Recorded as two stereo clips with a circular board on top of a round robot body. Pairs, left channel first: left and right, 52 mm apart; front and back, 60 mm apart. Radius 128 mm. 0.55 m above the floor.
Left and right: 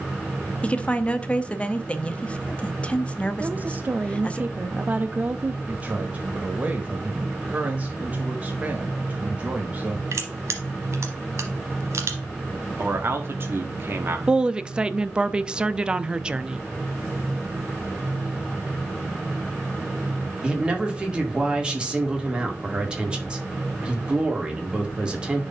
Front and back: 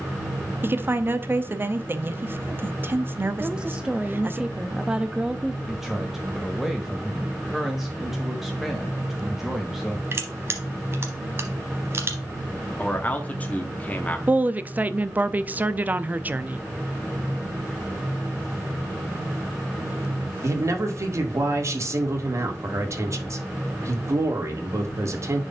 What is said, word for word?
He could find no trace of anything, yet he felt intense nervousness. There was a story in the paper about a girl who... He tried to get away from the currents and to expand, to enjoy himself. Our altitude came out. Full of excitement, Barbaik started on her journey. He had never figured why she singled him out for her attentions. He gloried in both those attentions.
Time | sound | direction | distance
0.6 | a woman speaking | 145° left | 0.9 m
3.4 | a woman speaking | 115° right | 0.7 m
5.7 | a man speaking | 100° right | 1.4 m
10.1 | crushing | 130° right | 0.8 m
12.8 | a man speaking | 60° right | 1.3 m
14.3 | a woman speaking | 145° right | 0.7 m
20.4 | a man speaking | 160° right | 2 m